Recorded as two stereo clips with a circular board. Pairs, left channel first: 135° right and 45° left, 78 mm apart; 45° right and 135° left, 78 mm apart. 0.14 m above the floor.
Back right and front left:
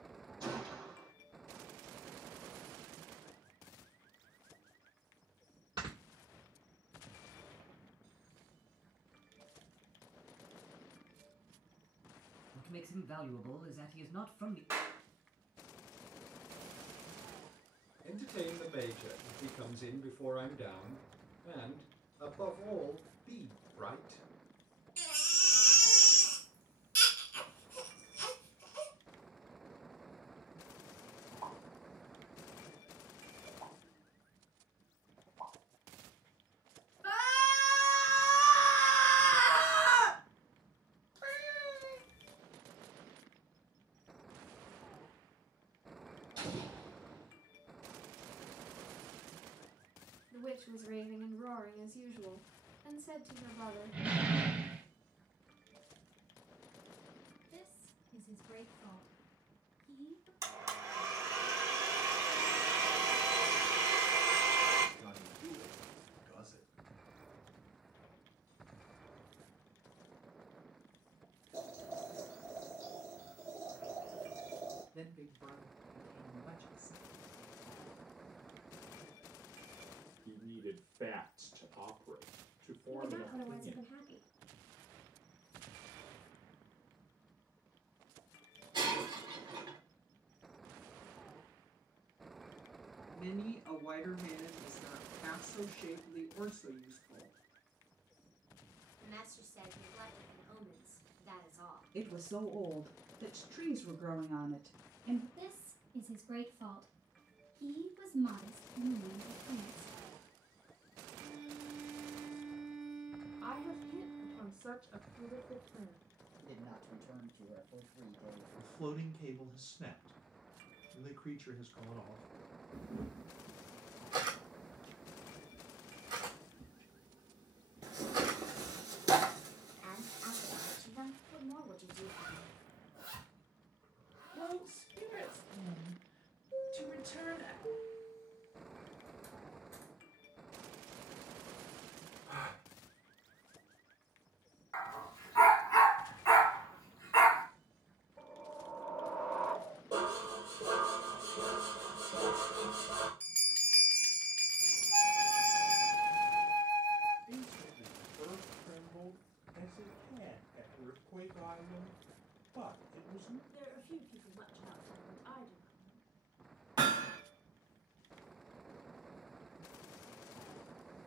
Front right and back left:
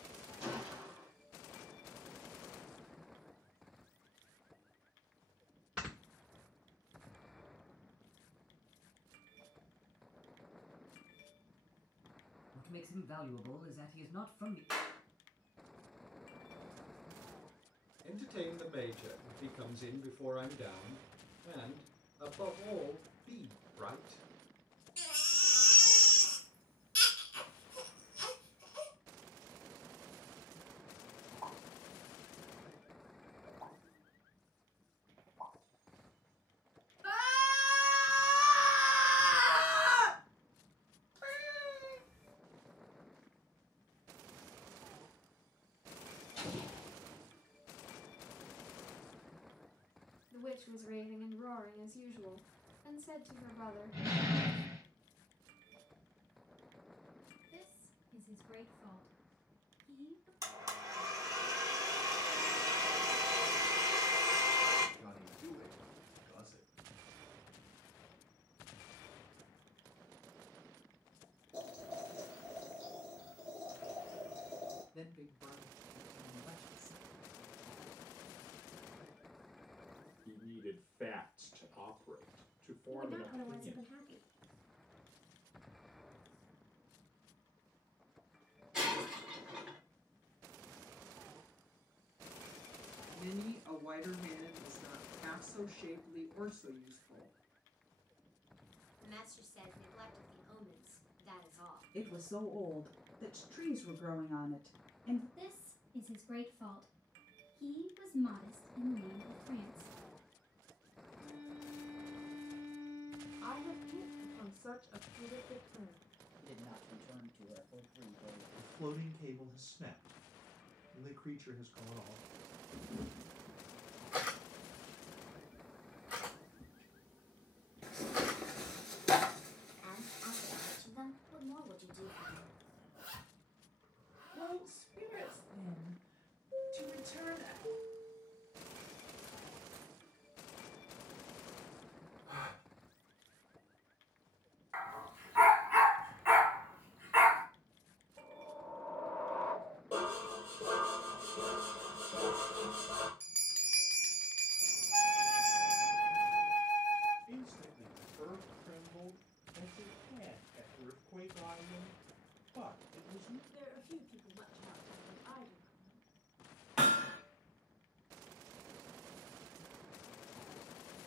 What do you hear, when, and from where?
0.4 s a gunshot: 55° left, 2 m
5.8 s snoring: 55° left, 2.5 m
12.5 s a man speaking: 80° right, 1.7 m
14.7 s a clap: 45° left, 1.0 m
18.0 s a man speaking: 165° right, 1.3 m
25.0 s a baby crying: 100° right, 1.2 m
31.4 s a pop: 40° left, 2 m
37.0 s a shout: 170° right, 1.3 m
41.1 s a cat meowing: 70° left, 2.5 m
46.4 s an explosion: 50° left, 2.5 m
50.3 s a woman speaking: 5° left, 1.2 m
53.9 s a door slam: 110° left, 1.2 m
57.5 s a woman speaking: 170° right, 1.4 m
60.4 s a blender: 90° left, 1.0 m
65.0 s a man speaking: 115° left, 1.5 m
71.5 s boiling: 75° left, 1.8 m
74.9 s a woman speaking: 45° left, 1.1 m
80.2 s a man speaking: 60° left, 2.5 m
82.9 s a woman speaking: 125° right, 1.2 m
88.7 s breaking glass: 55° left, 1.6 m
93.1 s a woman speaking: straight behind, 1.0 m
99.0 s a woman speaking: 45° left, 1.5 m
101.9 s a woman speaking: 30° left, 2 m
105.4 s a woman speaking: 50° left, 2.5 m
111.2 s a violin: 115° left, 0.7 m
113.4 s a woman speaking: 95° left, 1.3 m
116.4 s a man speaking: 55° left, 3 m
118.6 s a man speaking: 155° left, 1.4 m
122.7 s a camera shutter: 60° left, 2 m
127.8 s tearing paper: 35° left, 0.8 m
129.8 s a woman speaking: 45° right, 1.6 m
132.0 s a zipper: 65° left, 2.5 m
134.3 s a woman speaking: 165° left, 1.3 m
136.5 s a chime: straight behind, 0.9 m
142.3 s a gasp: 95° left, 1.1 m
144.7 s a dog barking: 165° right, 1.1 m
148.2 s a whoosh: 60° right, 0.6 m
149.9 s dishes clattering: 60° left, 2.5 m
153.2 s a bell: 85° right, 1.8 m
154.9 s a flute: 135° right, 0.7 m
157.3 s a man speaking: 55° left, 2.5 m
163.5 s a woman speaking: 105° right, 1.1 m
166.8 s hammering: 50° left, 1.8 m